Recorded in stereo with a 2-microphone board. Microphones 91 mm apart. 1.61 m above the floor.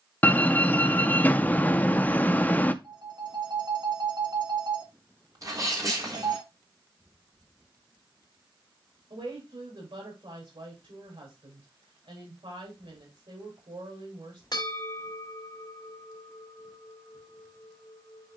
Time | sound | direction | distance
0.2 | a door slam | 20° left (ahead or behind) | 0.6 m
2.8 | a phone ringing | 50° right (ahead or behind) | 1.8 m
5.4 | a sneeze | 40° right (ahead or behind) | 4 m
9.1 | a woman speaking | 85° right | 3.5 m
14.5 | a bell | 45° left (ahead or behind) | 3 m